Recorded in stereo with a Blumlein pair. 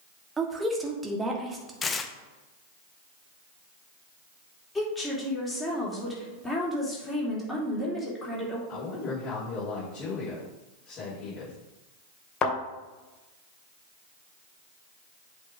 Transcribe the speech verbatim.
Oh, please don't do that. I st- Picture to yourselves what boundless fame and unlimited credit. Oh, I wonder how he'll like Julia, said Edith.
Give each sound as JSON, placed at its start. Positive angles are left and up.
{"t": 0.4, "sound": "a woman speaking", "azimuth_deg": -10, "distance_m": 1.8}
{"t": 1.8, "sound": "tearing paper", "azimuth_deg": 20, "distance_m": 0.7}
{"t": 4.8, "sound": "a woman speaking", "azimuth_deg": 10, "distance_m": 3.0}
{"t": 8.7, "sound": "a woman speaking", "azimuth_deg": 30, "distance_m": 4.0}
{"t": 12.4, "sound": "a thud", "azimuth_deg": 30, "distance_m": 2.5}